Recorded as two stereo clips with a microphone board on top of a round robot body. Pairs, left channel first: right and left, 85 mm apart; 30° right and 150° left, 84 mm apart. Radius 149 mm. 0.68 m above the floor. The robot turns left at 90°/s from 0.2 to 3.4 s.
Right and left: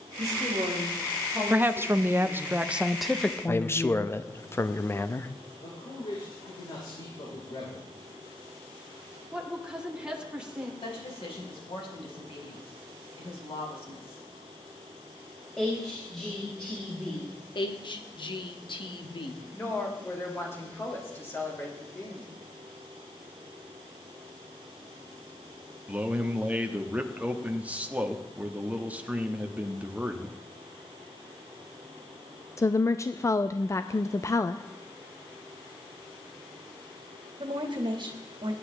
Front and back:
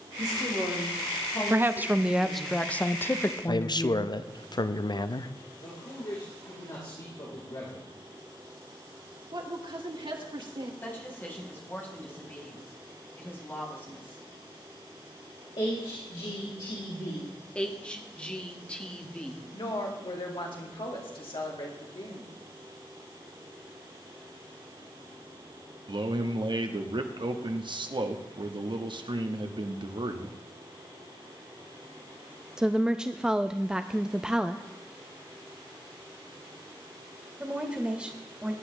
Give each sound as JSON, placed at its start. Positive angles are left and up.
{"t": 0.2, "sound": "a woman speaking", "azimuth_deg": 140, "distance_m": 7.5}
{"t": 1.5, "sound": "a woman speaking", "azimuth_deg": 135, "distance_m": 0.9}
{"t": 3.5, "sound": "a man speaking", "azimuth_deg": -35, "distance_m": 0.8}
{"t": 5.6, "sound": "a man speaking", "azimuth_deg": -65, "distance_m": 4.0}
{"t": 9.3, "sound": "a woman speaking", "azimuth_deg": 170, "distance_m": 3.0}
{"t": 10.8, "sound": "a woman speaking", "azimuth_deg": -95, "distance_m": 4.5}
{"t": 15.6, "sound": "a woman speaking", "azimuth_deg": -10, "distance_m": 3.5}
{"t": 17.6, "sound": "a woman speaking", "azimuth_deg": -105, "distance_m": 1.8}
{"t": 19.5, "sound": "a woman speaking", "azimuth_deg": -30, "distance_m": 4.0}
{"t": 25.9, "sound": "a man speaking", "azimuth_deg": 160, "distance_m": 1.4}
{"t": 32.6, "sound": "a woman speaking", "azimuth_deg": -130, "distance_m": 0.6}
{"t": 37.4, "sound": "a woman speaking", "azimuth_deg": 75, "distance_m": 1.8}